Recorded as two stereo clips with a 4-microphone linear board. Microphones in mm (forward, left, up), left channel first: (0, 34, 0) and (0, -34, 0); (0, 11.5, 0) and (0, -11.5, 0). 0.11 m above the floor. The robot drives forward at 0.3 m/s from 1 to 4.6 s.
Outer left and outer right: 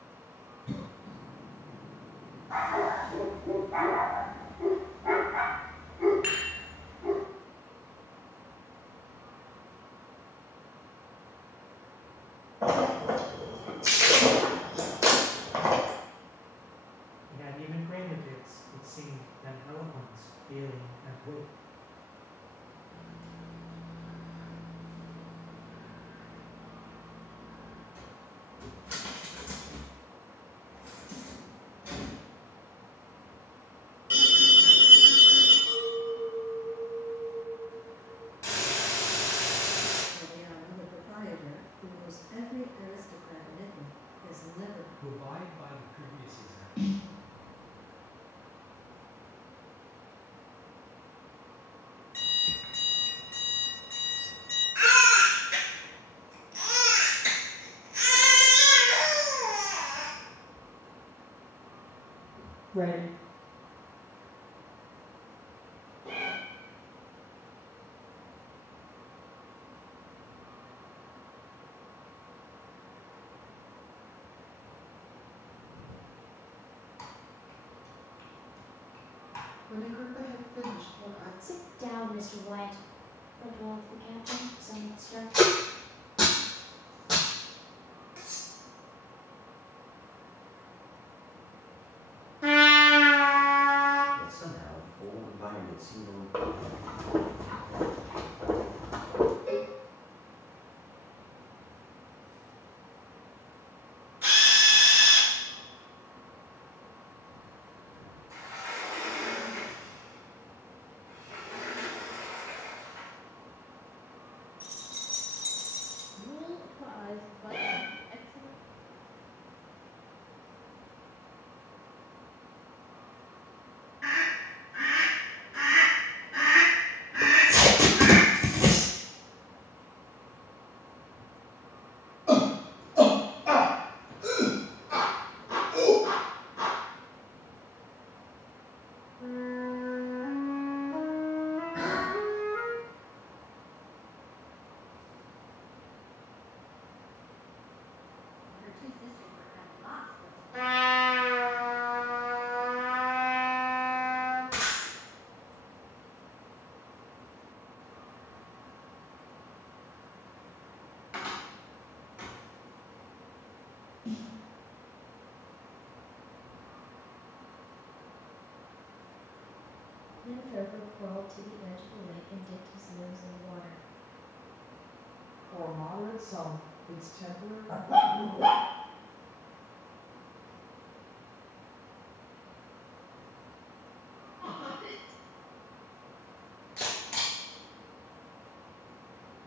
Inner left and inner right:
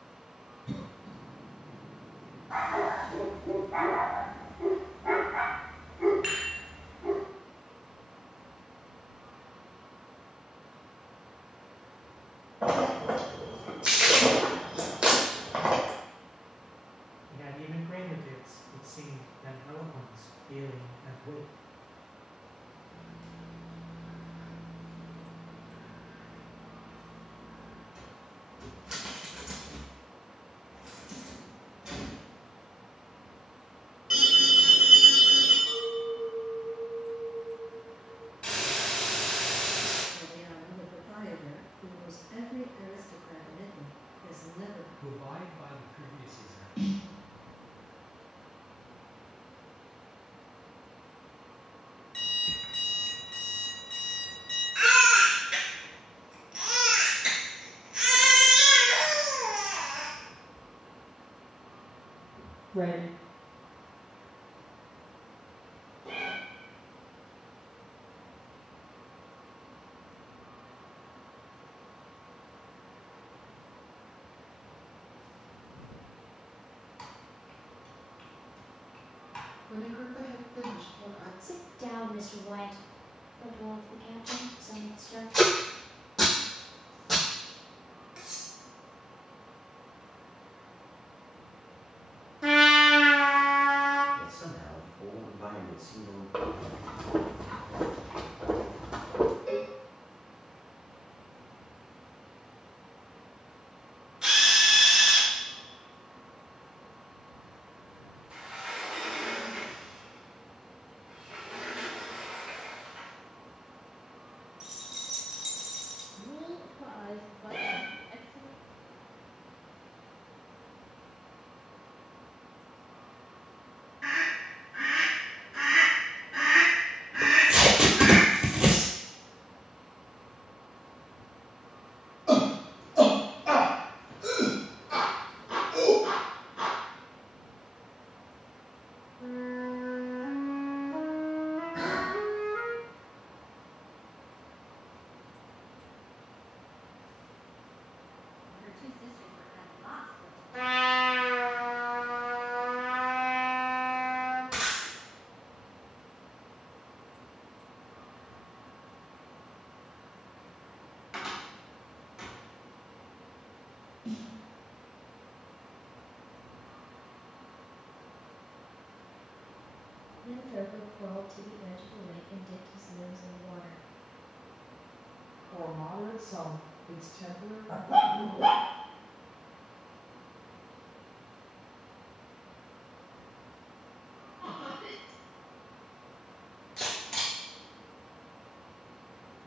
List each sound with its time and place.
0.7 s a cough: 5° right (ahead or behind), 1.7 m
2.5 s a dog barking: 45° right (ahead or behind), 1.7 m; by 7.2 s 35° right (ahead or behind), 2 m
6.2 s dishes clattering: 15° right (ahead or behind), 1.3 m
12.6 s a splash: 50° right (ahead or behind), 1.0 m
17.3 s a man speaking: 10° left (ahead or behind), 1.8 m
22.9 s a microwave: 30° left (ahead or behind), 1.2 m
27.9 s a cupboard door: 30° right (ahead or behind), 1.5 m
34.1 s an alarm: 35° right (ahead or behind), 1.3 m
35.7 s a clink: 20° left (ahead or behind), 0.8 m
38.4 s a hiss: 50° left (ahead or behind), 1.2 m
40.1 s a woman speaking: 25° left (ahead or behind), 1.7 m
45.0 s a man speaking: 25° right (ahead or behind), 1.6 m
46.8 s a snare drum: 5° left (ahead or behind), 1.6 m
52.1 s an alarm clock: 35° left (ahead or behind), 0.6 m
54.8 s a baby crying: 40° right (ahead or behind), 0.9 m
60.5 s writing: 45° right (ahead or behind), 1.6 m
66.0 s a cat meowing: 15° left (ahead or behind), 1.4 m
77.0 s typing on a keyboard: 45° left (ahead or behind), 1.3 m
79.7 s a woman speaking: 25° right (ahead or behind), 1.3 m
81.4 s a woman speaking: 30° left (ahead or behind), 1.8 m
84.3 s tape being pulled: centre (ahead or behind), 1.8 m
88.2 s cutlery clinking: 35° right (ahead or behind), 0.8 m
92.4 s a trumpet: 30° right (ahead or behind), 0.7 m
94.2 s a man speaking: 25° left (ahead or behind), 1.7 m
96.3 s breathing: 45° right (ahead or behind), 0.8 m
99.5 s a cowbell: 30° right (ahead or behind), 1.3 m
104.2 s a drill: 30° right (ahead or behind), 0.9 m
108.3 s a sliding door: 55° right (ahead or behind), 0.9 m
114.6 s keys jangling: 25° right (ahead or behind), 0.9 m
116.2 s a woman speaking: 5° left (ahead or behind), 1.1 m
117.5 s a cat meowing: 15° left (ahead or behind), 0.8 m
124.0 s a scream: 10° right (ahead or behind), 1.1 m
127.2 s tape being pulled: 45° right (ahead or behind), 0.7 m
132.3 s a shout: 30° right (ahead or behind), 1.4 m
134.9 s a clap: 45° right (ahead or behind), 1.8 m
139.2 s a flute: 30° left (ahead or behind), 0.7 m
141.7 s breathing: 15° right (ahead or behind), 0.7 m
148.5 s a woman speaking: 15° right (ahead or behind), 1.4 m
150.5 s a trumpet: 15° right (ahead or behind), 1.6 m
154.5 s breaking glass: 30° right (ahead or behind), 2.0 m
161.1 s a cupboard door: 25° right (ahead or behind), 1.0 m
164.1 s a snare drum: 25° right (ahead or behind), 1.6 m
170.2 s a woman speaking: 5° left (ahead or behind), 1.1 m
175.5 s a woman speaking: 40° left (ahead or behind), 1.4 m
177.7 s a dog barking: 5° left (ahead or behind), 1.4 m
184.4 s laughter: 15° right (ahead or behind), 1.1 m
186.8 s a camera shutter: 15° left (ahead or behind), 1.3 m